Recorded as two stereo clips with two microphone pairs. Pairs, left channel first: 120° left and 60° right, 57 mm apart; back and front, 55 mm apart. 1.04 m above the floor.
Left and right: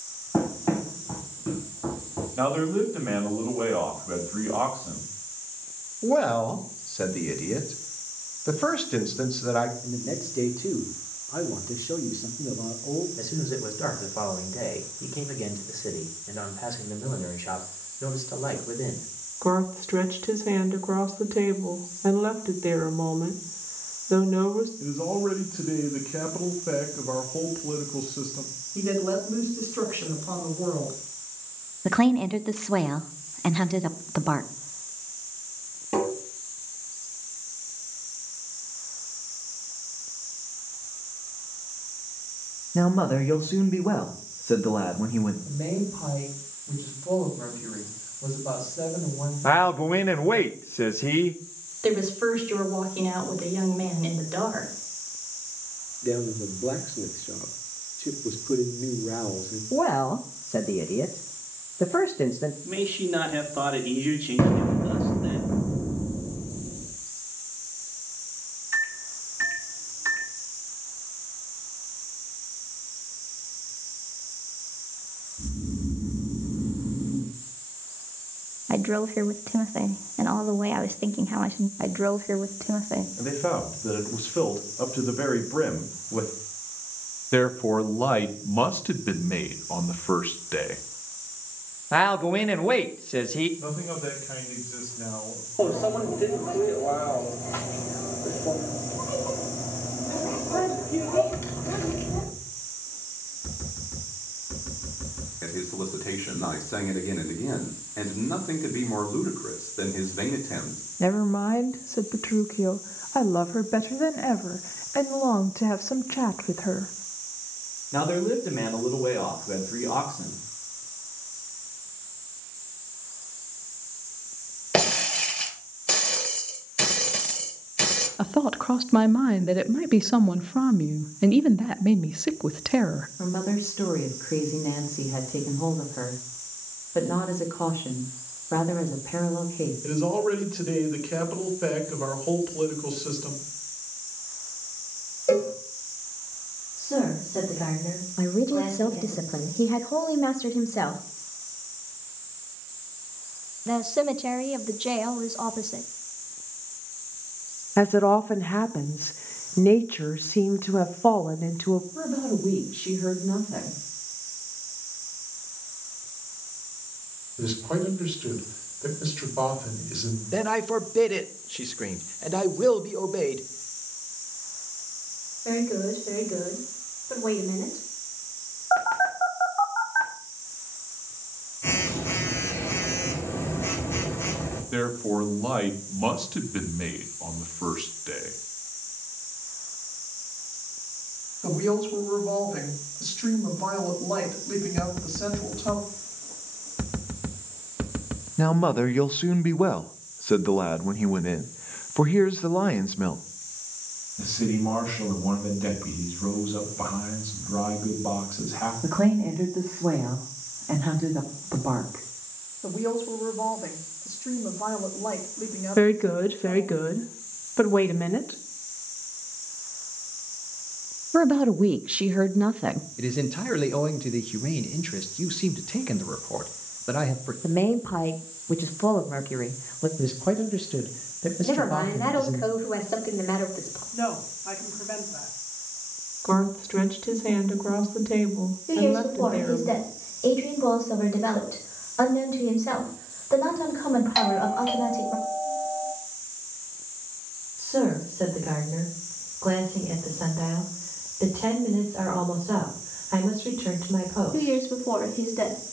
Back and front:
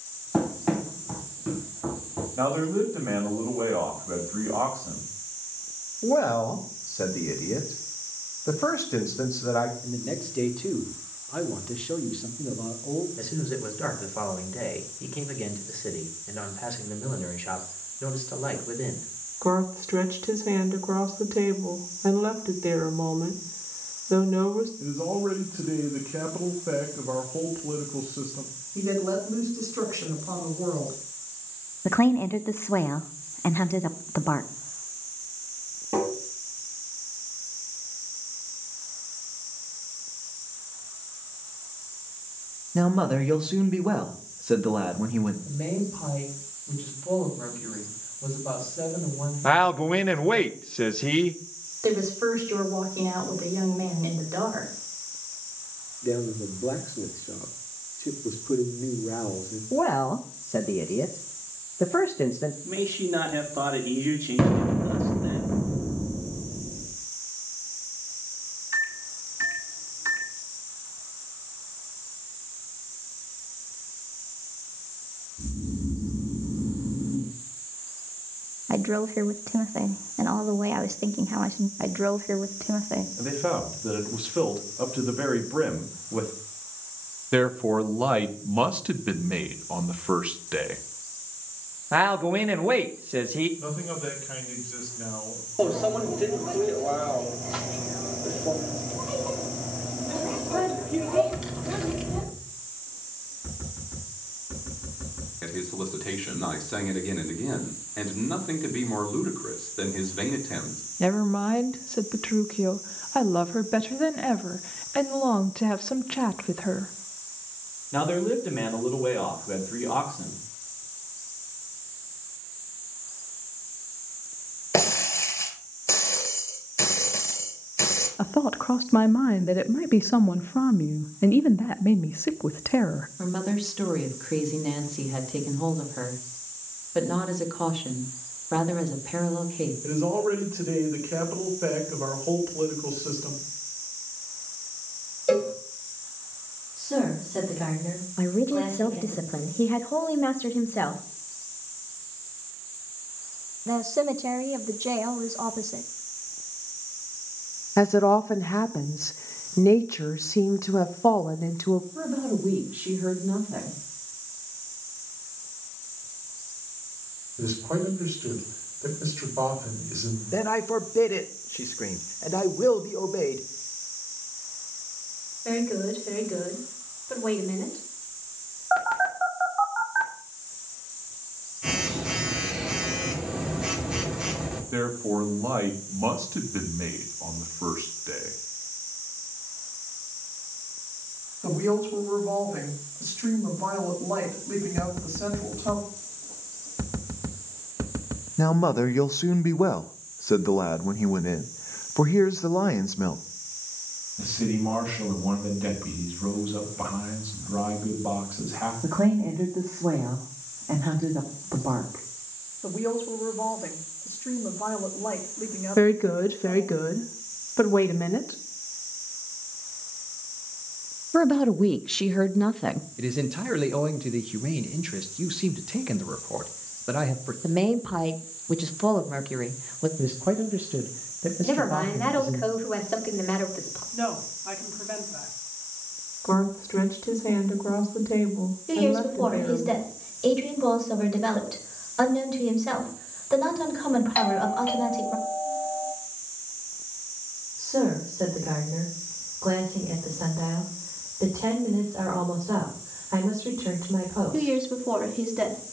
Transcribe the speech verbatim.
Now there lived a man a little way off who had three oxen. Well, said the idiot, the first instance that I... And the next day, too, I want to show you something about old... As soon as it was dark the following day, he came again to the city, and on passing the millinery shop, noticed a light within. Garth stretched his hand across the table and left it there a moment, though no... It is already today the capital fact of our whole political system. He had let loose destruction upon the world. McLean entered the swale and hunted up the bark. Now, Mother, you'll soon be well, said the lad when he went. The main pipe, which is full of mercury, was about seven and one... I'll go in and wait, says he. There was first your walking out with a young man in the dark. Down in the blacksmith shop, Chip was putting new rowels in. Well, said the idiot, the first instant... May she not have thought it easier changing it thus, then? I drove here with Timothy, and all the way I was thinking how I should... I drove here with Timothy. And they found that it was filled up to the very brim with... Therefore light must have been made on the first day. I'll go in and wait, says he. Nothing of that kind exists now. Oh, someone didn't quit. Wow. At his solicitation, I sang it again and again, and nothing could be more ludicrous than his vain attempt. Never mind, said Petruchio. I love her better than ever, and long to have some chat with her. Now there lived a man a little way off who had three oxen. A thought crossed my mind that it might be someone from you, and even that made me sick with terror. Her mother's story of Crazy Nancy had taken hold of her, but not as a caution, rather as a parallel case. It is already today the capital fact of our whole political system. Sir, said the gardener, by rigid self-discipline he had wholly mastered himself. The cemetery of the jail is opposite. As it often happens, nature seemed to have fallen into a... For about a week she heard nothing. It is quite understood that Mister Boffin is in... Then I forbid it, she screamed, and I will be obeyed. Very good, very good. But wait a minute. Therefore light must have been made on the first day. The wheels were revolving, a stream of violet light leaping out of the central tunnel. Now, Mother, you'll soon be well, said the lad when he went in, for here's the lion's milk. The city marshal and one of the deputies rose up behind some dry good boxes. Half McLean entered the swale and hunted up the bark. The wheels were revolving, a stream of violet light leaping out. Very good, very good. But wait a minute. For about a week, she heard nothing. It is entirely owing to the humane interest you seem to take in the report that I have... The main pipe, which is full of mercury, was... It is quite understood that Mister Never mind, that old cove who has something the matter with his pipe. No, I can prevent that. Garth stretched his hand across the table. Two years before his death, Adrian Bolsover developed, unknown to himself, the not uncommon power of automatic... Sir, said the gardener, glancing at the sundial, the ten minutes are almost up. I must return to my post. Two years before his death,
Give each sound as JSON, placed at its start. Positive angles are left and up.
{"t": 0.3, "sound": "running footsteps", "azimuth_deg": 85, "distance_m": 2.5}
{"t": 2.4, "sound": "a man speaking", "azimuth_deg": 0, "distance_m": 5.0}
{"t": 6.0, "sound": "a man speaking", "azimuth_deg": -165, "distance_m": 1.6}
{"t": 9.8, "sound": "a man speaking", "azimuth_deg": 105, "distance_m": 2.0}
{"t": 13.2, "sound": "a man speaking", "azimuth_deg": 110, "distance_m": 3.0}
{"t": 19.4, "sound": "a woman speaking", "azimuth_deg": -20, "distance_m": 1.6}
{"t": 24.8, "sound": "a man speaking", "azimuth_deg": 40, "distance_m": 1.6}
{"t": 28.8, "sound": "a woman speaking", "azimuth_deg": -10, "distance_m": 4.5}
{"t": 31.9, "sound": "a woman speaking", "azimuth_deg": -155, "distance_m": 0.7}
{"t": 35.9, "sound": "tapping", "azimuth_deg": 25, "distance_m": 6.5}
{"t": 42.8, "sound": "a man speaking", "azimuth_deg": 75, "distance_m": 1.2}
{"t": 45.5, "sound": "a woman speaking", "azimuth_deg": 105, "distance_m": 4.5}
{"t": 49.4, "sound": "a man speaking", "azimuth_deg": 115, "distance_m": 0.8}
{"t": 51.8, "sound": "a woman speaking", "azimuth_deg": 10, "distance_m": 4.5}
{"t": 56.0, "sound": "a man speaking", "azimuth_deg": 165, "distance_m": 2.0}
{"t": 59.7, "sound": "a man speaking", "azimuth_deg": 145, "distance_m": 0.8}
{"t": 62.6, "sound": "a man speaking", "azimuth_deg": 0, "distance_m": 2.5}
{"t": 64.4, "sound": "an explosion", "azimuth_deg": 80, "distance_m": 3.5}
{"t": 68.7, "sound": "a microwave", "azimuth_deg": -25, "distance_m": 2.5}
{"t": 75.4, "sound": "snoring", "azimuth_deg": 0, "distance_m": 3.0}
{"t": 78.7, "sound": "a woman speaking", "azimuth_deg": -15, "distance_m": 0.7}
{"t": 81.8, "sound": "a woman speaking", "azimuth_deg": -35, "distance_m": 0.8}
{"t": 83.2, "sound": "a man speaking", "azimuth_deg": 65, "distance_m": 2.0}
{"t": 87.3, "sound": "a man speaking", "azimuth_deg": 65, "distance_m": 1.1}
{"t": 91.9, "sound": "a man speaking", "azimuth_deg": 50, "distance_m": 1.2}
{"t": 93.6, "sound": "a man speaking", "azimuth_deg": 90, "distance_m": 5.5}
{"t": 95.6, "sound": "a microwave", "azimuth_deg": 75, "distance_m": 2.0}
{"t": 101.3, "sound": "tapping", "azimuth_deg": 40, "distance_m": 7.5}
{"t": 105.4, "sound": "a man speaking", "azimuth_deg": 95, "distance_m": 3.0}
{"t": 111.0, "sound": "a woman speaking", "azimuth_deg": 105, "distance_m": 0.8}
{"t": 117.9, "sound": "a man speaking", "azimuth_deg": 110, "distance_m": 3.0}
{"t": 124.7, "sound": "breaking glass", "azimuth_deg": -175, "distance_m": 2.0}
{"t": 128.2, "sound": "a woman speaking", "azimuth_deg": -140, "distance_m": 0.5}
{"t": 133.2, "sound": "a woman speaking", "azimuth_deg": 90, "distance_m": 2.0}
{"t": 139.8, "sound": "a man speaking", "azimuth_deg": 30, "distance_m": 3.0}
{"t": 145.3, "sound": "a cowbell", "azimuth_deg": 95, "distance_m": 1.8}
{"t": 146.8, "sound": "a woman speaking", "azimuth_deg": 85, "distance_m": 3.5}
{"t": 148.2, "sound": "a woman speaking", "azimuth_deg": 135, "distance_m": 1.3}
{"t": 153.7, "sound": "a woman speaking", "azimuth_deg": 15, "distance_m": 0.7}
{"t": 157.8, "sound": "a woman speaking", "azimuth_deg": 165, "distance_m": 0.8}
{"t": 161.9, "sound": "a woman speaking", "azimuth_deg": 55, "distance_m": 3.0}
{"t": 167.4, "sound": "a man speaking", "azimuth_deg": 15, "distance_m": 4.0}
{"t": 170.3, "sound": "a man speaking", "azimuth_deg": -150, "distance_m": 0.9}
{"t": 175.4, "sound": "a woman speaking", "azimuth_deg": 110, "distance_m": 4.0}
{"t": 178.7, "sound": "a phone buzzing", "azimuth_deg": 75, "distance_m": 2.5}
{"t": 184.7, "sound": "a man speaking", "azimuth_deg": 20, "distance_m": 1.7}
{"t": 191.4, "sound": "a woman speaking", "azimuth_deg": 40, "distance_m": 7.0}
{"t": 194.8, "sound": "tapping", "azimuth_deg": 5, "distance_m": 0.7}
{"t": 198.4, "sound": "a man speaking", "azimuth_deg": 180, "distance_m": 0.5}
{"t": 204.2, "sound": "a man speaking", "azimuth_deg": 60, "distance_m": 6.0}
{"t": 208.8, "sound": "a woman speaking", "azimuth_deg": 5, "distance_m": 1.8}
{"t": 212.6, "sound": "a woman speaking", "azimuth_deg": 130, "distance_m": 3.0}
{"t": 215.8, "sound": "a woman speaking", "azimuth_deg": 165, "distance_m": 1.0}
{"t": 221.1, "sound": "a woman speaking", "azimuth_deg": -110, "distance_m": 0.5}
{"t": 223.0, "sound": "a man speaking", "azimuth_deg": 70, "distance_m": 0.8}
{"t": 227.4, "sound": "a woman speaking", "azimuth_deg": 80, "distance_m": 1.0}
{"t": 230.0, "sound": "a man speaking", "azimuth_deg": 40, "distance_m": 1.0}
{"t": 231.4, "sound": "a woman speaking", "azimuth_deg": 115, "distance_m": 2.5}
{"t": 233.9, "sound": "a woman speaking", "azimuth_deg": 70, "distance_m": 2.0}
{"t": 236.2, "sound": "a woman speaking", "azimuth_deg": 180, "distance_m": 1.9}
{"t": 238.7, "sound": "a woman speaking", "azimuth_deg": 85, "distance_m": 4.5}
{"t": 244.2, "sound": "a doorbell", "azimuth_deg": -150, "distance_m": 0.8}
{"t": 247.6, "sound": "a woman speaking", "azimuth_deg": 0, "distance_m": 3.5}
{"t": 254.3, "sound": "a woman speaking", "azimuth_deg": 70, "distance_m": 2.5}